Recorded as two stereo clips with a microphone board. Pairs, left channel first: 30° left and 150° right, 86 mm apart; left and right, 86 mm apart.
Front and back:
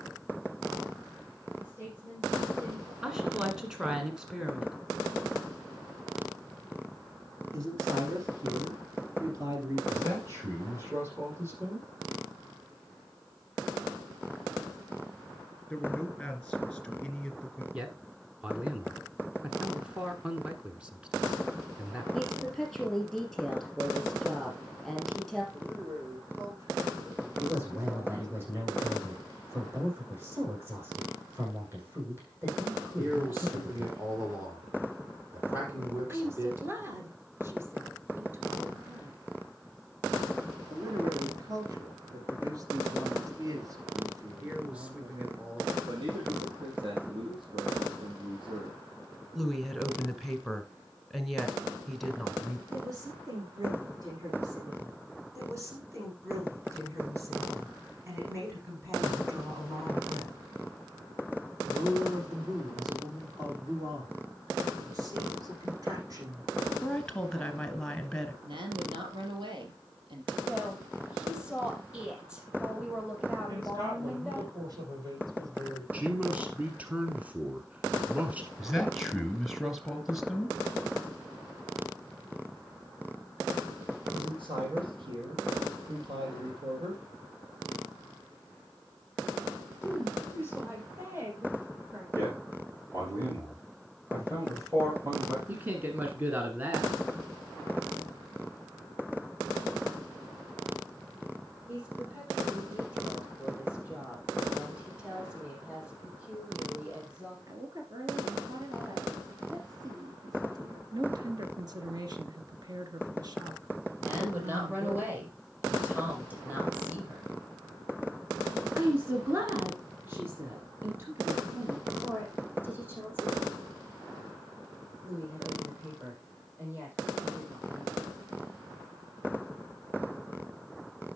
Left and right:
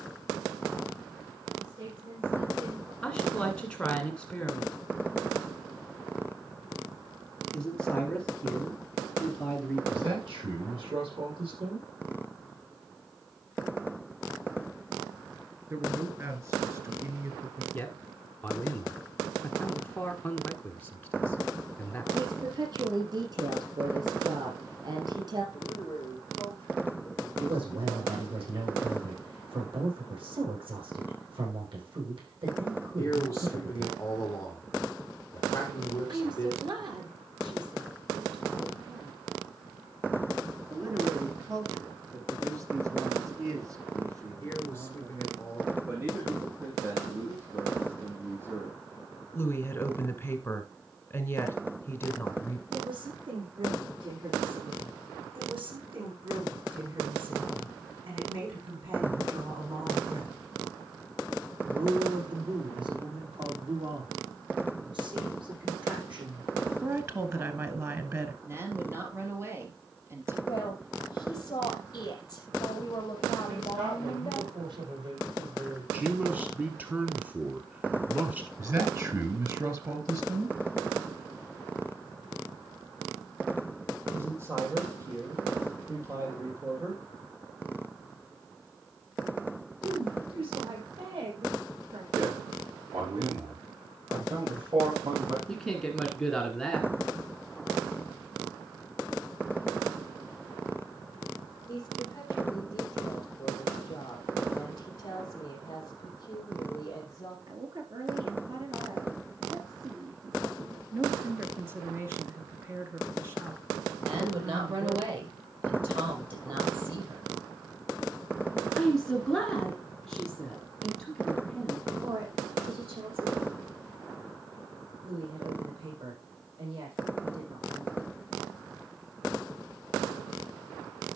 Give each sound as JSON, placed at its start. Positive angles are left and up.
{"t": 1.6, "sound": "a woman speaking", "azimuth_deg": -85, "distance_m": 5.0}
{"t": 3.0, "sound": "a woman speaking", "azimuth_deg": 140, "distance_m": 1.5}
{"t": 7.5, "sound": "a man speaking", "azimuth_deg": 165, "distance_m": 3.0}
{"t": 9.9, "sound": "a man speaking", "azimuth_deg": -90, "distance_m": 6.0}
{"t": 15.7, "sound": "a man speaking", "azimuth_deg": -50, "distance_m": 2.5}
{"t": 17.7, "sound": "a man speaking", "azimuth_deg": 140, "distance_m": 1.2}
{"t": 22.1, "sound": "a woman speaking", "azimuth_deg": -60, "distance_m": 5.0}
{"t": 25.5, "sound": "a man speaking", "azimuth_deg": 155, "distance_m": 5.0}
{"t": 27.4, "sound": "a man speaking", "azimuth_deg": -90, "distance_m": 6.0}
{"t": 33.0, "sound": "a man speaking", "azimuth_deg": 150, "distance_m": 4.5}
{"t": 36.1, "sound": "a woman speaking", "azimuth_deg": -95, "distance_m": 2.5}
{"t": 40.7, "sound": "a man speaking", "azimuth_deg": -125, "distance_m": 2.5}
{"t": 44.4, "sound": "a man speaking", "azimuth_deg": 140, "distance_m": 2.0}
{"t": 45.9, "sound": "a man speaking", "azimuth_deg": -150, "distance_m": 3.0}
{"t": 49.4, "sound": "a woman speaking", "azimuth_deg": 115, "distance_m": 1.2}
{"t": 52.7, "sound": "a woman speaking", "azimuth_deg": -100, "distance_m": 6.5}
{"t": 55.4, "sound": "a woman speaking", "azimuth_deg": -95, "distance_m": 8.5}
{"t": 61.7, "sound": "a man speaking", "azimuth_deg": -105, "distance_m": 6.0}
{"t": 66.8, "sound": "a woman speaking", "azimuth_deg": -50, "distance_m": 1.4}
{"t": 68.4, "sound": "a woman speaking", "azimuth_deg": -150, "distance_m": 3.0}
{"t": 70.5, "sound": "a woman speaking", "azimuth_deg": 130, "distance_m": 4.0}
{"t": 73.5, "sound": "a man speaking", "azimuth_deg": -110, "distance_m": 6.0}
{"t": 75.9, "sound": "a man speaking", "azimuth_deg": -115, "distance_m": 1.1}
{"t": 78.6, "sound": "a man speaking", "azimuth_deg": -65, "distance_m": 2.0}
{"t": 84.1, "sound": "a man speaking", "azimuth_deg": -145, "distance_m": 4.5}
{"t": 89.8, "sound": "a woman speaking", "azimuth_deg": -85, "distance_m": 5.5}
{"t": 92.1, "sound": "a man speaking", "azimuth_deg": -90, "distance_m": 7.5}
{"t": 95.5, "sound": "a man speaking", "azimuth_deg": 170, "distance_m": 1.4}
{"t": 101.7, "sound": "a woman speaking", "azimuth_deg": 140, "distance_m": 4.0}
{"t": 107.5, "sound": "a woman speaking", "azimuth_deg": -115, "distance_m": 2.5}
{"t": 110.9, "sound": "a woman speaking", "azimuth_deg": -140, "distance_m": 1.7}
{"t": 114.0, "sound": "a woman speaking", "azimuth_deg": -85, "distance_m": 5.0}
{"t": 118.8, "sound": "a woman speaking", "azimuth_deg": 170, "distance_m": 1.9}
{"t": 122.0, "sound": "a woman speaking", "azimuth_deg": -85, "distance_m": 6.0}
{"t": 125.0, "sound": "a woman speaking", "azimuth_deg": -85, "distance_m": 6.0}